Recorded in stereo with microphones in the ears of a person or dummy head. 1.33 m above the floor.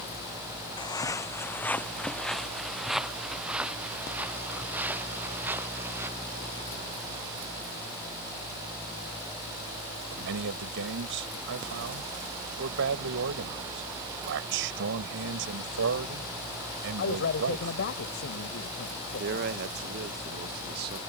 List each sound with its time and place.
0.8 s footsteps: 20° left (ahead or behind); by 6.1 s 15° right (ahead or behind)
10.1 s a man speaking: 65° right (ahead or behind)
17.0 s a man speaking: 55° left (ahead or behind)
19.2 s a man speaking: 50° right (ahead or behind)